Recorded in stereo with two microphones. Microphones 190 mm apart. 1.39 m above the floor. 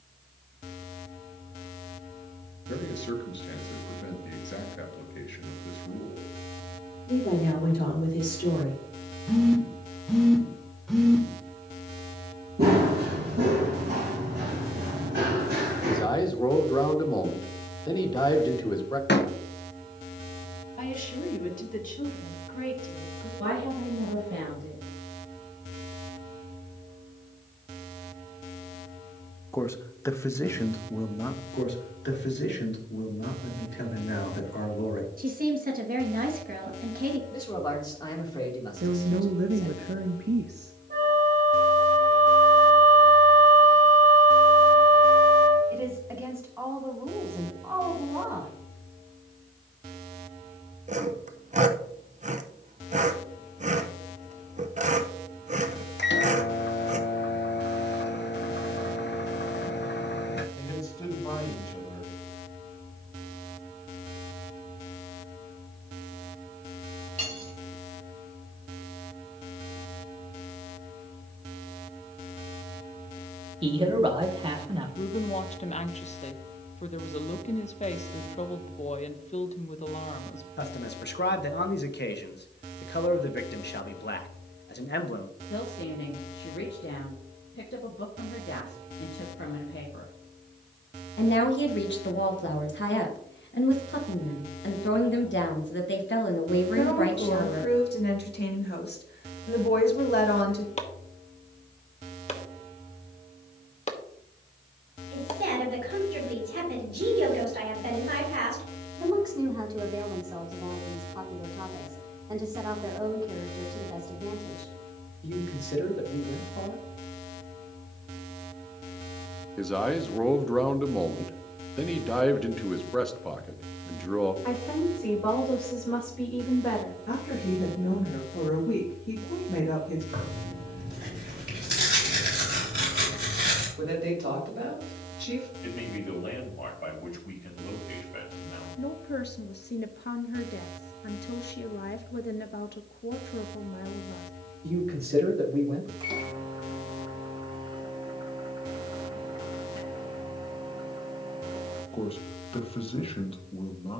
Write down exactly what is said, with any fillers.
Various circumstances prevent the exact application of this rule. Levi now went on with his story. His eyes roved round a moment. Then he dived into his breakfast. I assure you it did the children a great deal of good. Why have I never found it? Of course, the physicians will not, of course, the physicians will not let me tell him now that our Lori... She seems such a very nice girl, and Katie... Miss Robards, I am afraid you must... There was no living with her in peace. It is against all the rules and all the law. He had arrived half an hour. Reuben watched him anxiously, for there was a look in his face that troubled the boy and filled him with alarm. Custom has prescribed that on these occasions, the color of the victim shall be black, as an emblem. Still standing, she reached down, picked up a book from her desk, and took from it a paper. And now he had reached the wallflowers high up, and was plucking them, and throwing them down so that they fell in a wavering Colonel bright shower. Proved an entertaining host, and the boys were led on to... Knew how to avail themselves of all these popular topics, and to set out their own character to the best advantage. You consider that we went far? His eyes roved round a moment, then he dived into his breast pocket and drew out... I fancy Baldos's must be even better. After he had known her for a week, he quite made up his... What had they talked about, Chief? It may be the landmark by which we can locate Benton now. No person was seen upon her decks until she arrived within about a quarter of a mile of us. You consider that we went? Of course, the physicians will not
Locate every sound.
2.7 s a man speaking: 85° left, 1.2 m
7.1 s a woman speaking: 70° left (ahead or behind), 3.5 m
9.3 s a phone buzzing: centre (ahead or behind), 1.1 m
12.6 s running footsteps: 60° right (ahead or behind), 2.5 m; by 16.0 s 70° right (ahead or behind), 6 m
15.9 s a man speaking: 25° left (ahead or behind), 1.2 m
19.1 s a door slam: 70° left (ahead or behind), 0.7 m
20.8 s a woman speaking: 45° left (ahead or behind), 1.9 m
23.4 s a woman speaking: 90° right, 5 m
29.5 s a man speaking: 15° left (ahead or behind), 0.7 m
31.5 s a man speaking: 80° left, 1.9 m
35.2 s a woman speaking: 50° right (ahead or behind), 1.6 m
37.3 s a man speaking: 25° left (ahead or behind), 2 m
38.8 s a woman speaking: 70° right (ahead or behind), 0.6 m
40.9 s a flute: 60° right (ahead or behind), 4 m
45.7 s a woman speaking: 15° right (ahead or behind), 2 m
50.9 s sawing: 40° right (ahead or behind), 0.6 m
56.0 s a microwave: 75° left (ahead or behind), 0.6 m
60.5 s a man speaking: 20° left (ahead or behind), 4 m
67.2 s cutlery clinking: 40° right (ahead or behind), 3 m
73.6 s a man speaking: 30° right (ahead or behind), 1.6 m
75.0 s a woman speaking: 40° left (ahead or behind), 0.6 m
80.6 s a man speaking: 70° left (ahead or behind), 0.9 m
85.5 s a woman speaking: 80° left, 0.9 m
91.2 s a woman speaking: 85° left, 1.2 m
96.7 s a woman speaking: 70° left (ahead or behind), 1.8 m
100.8 s chopping: 40° left (ahead or behind), 0.8 m
105.1 s a woman speaking: 65° right (ahead or behind), 5 m
109.0 s a woman speaking: 25° right (ahead or behind), 2 m
115.2 s a man speaking: 80° left, 1.9 m
119.6 s a man speaking: centre (ahead or behind), 0.7 m
124.4 s a woman speaking: 20° left (ahead or behind), 3.5 m
127.1 s a woman speaking: 65° left (ahead or behind), 1.7 m
130.1 s tearing paper: 65° right (ahead or behind), 3.5 m
133.8 s a woman speaking: 80° right, 4.5 m
135.6 s a man speaking: 55° left (ahead or behind), 3.5 m
138.8 s a woman speaking: 65° left (ahead or behind), 0.6 m
144.6 s a man speaking: 60° right (ahead or behind), 2.5 m
146.0 s a microwave: 25° right (ahead or behind), 0.9 m
151.9 s a man speaking: 30° left (ahead or behind), 1.0 m